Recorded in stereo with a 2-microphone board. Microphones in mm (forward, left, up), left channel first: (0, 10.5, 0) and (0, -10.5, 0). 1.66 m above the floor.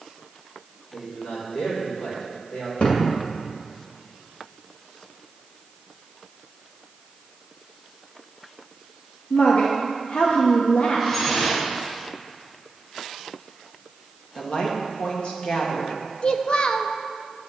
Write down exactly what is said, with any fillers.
They do not dare to fight. They are... Margaret, how can you laugh? The light points gather.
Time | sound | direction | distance
0.9 | a man speaking | 85° left | 3 m
2.8 | a thud | 45° left (ahead or behind) | 2 m
9.3 | a woman speaking | 60° left (ahead or behind) | 0.9 m
11.0 | dripping | 25° left (ahead or behind) | 4 m
14.3 | a woman speaking | 50° left (ahead or behind) | 1.6 m
16.2 | a child speaking | 40° left (ahead or behind) | 0.6 m